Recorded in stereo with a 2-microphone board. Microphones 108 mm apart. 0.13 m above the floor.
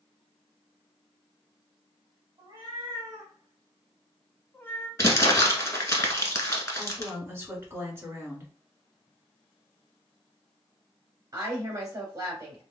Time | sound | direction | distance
2.4 | a cat meowing | 45° right (ahead or behind) | 1.4 m
5.0 | crumpling | 30° left (ahead or behind) | 0.9 m
6.8 | a woman speaking | 25° right (ahead or behind) | 1.5 m
11.3 | a woman speaking | 30° right (ahead or behind) | 1.9 m